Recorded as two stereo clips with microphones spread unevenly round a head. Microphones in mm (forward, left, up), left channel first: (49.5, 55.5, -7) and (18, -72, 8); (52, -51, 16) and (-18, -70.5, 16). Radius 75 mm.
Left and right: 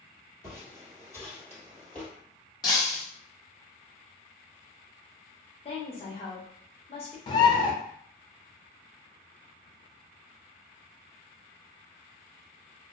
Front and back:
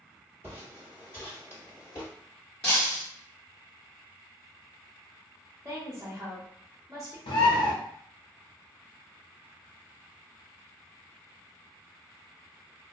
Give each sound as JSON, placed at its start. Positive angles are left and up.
{"t": 0.4, "sound": "footsteps", "azimuth_deg": 55, "distance_m": 1.8}
{"t": 2.6, "sound": "breaking glass", "azimuth_deg": 70, "distance_m": 1.0}
{"t": 5.7, "sound": "a woman speaking", "azimuth_deg": 125, "distance_m": 0.9}
{"t": 7.3, "sound": "a bird", "azimuth_deg": 15, "distance_m": 0.6}